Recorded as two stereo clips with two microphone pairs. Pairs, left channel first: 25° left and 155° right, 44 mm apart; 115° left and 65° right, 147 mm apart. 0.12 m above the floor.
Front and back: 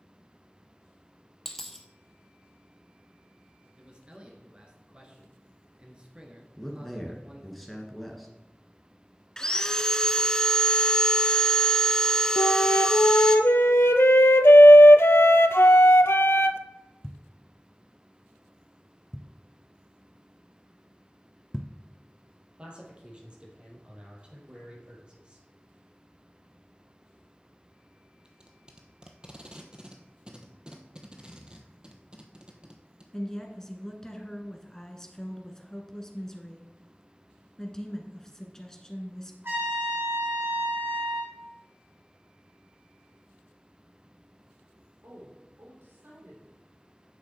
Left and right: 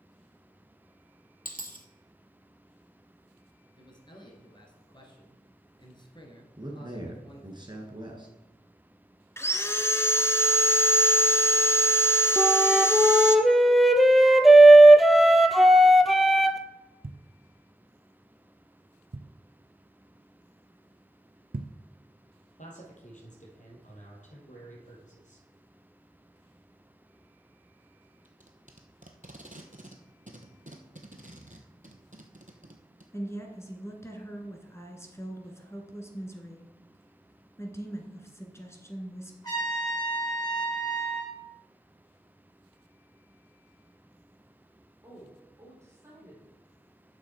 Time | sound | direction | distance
1.4 | a dropped coin | 105° left | 1.0 m
3.8 | a man speaking | 155° left | 1.8 m
6.6 | a man speaking | 65° right | 1.9 m
9.4 | sawing | 75° left | 0.6 m
12.4 | a flute | 25° left | 0.6 m
17.0 | a thud | 50° right | 0.6 m
22.6 | a man speaking | 140° left | 2.5 m
28.2 | tape being pulled | 90° right | 1.2 m
33.1 | a woman speaking | 80° left | 1.3 m
39.4 | a trumpet | straight behind | 4 m
45.0 | a woman speaking | 135° right | 3.5 m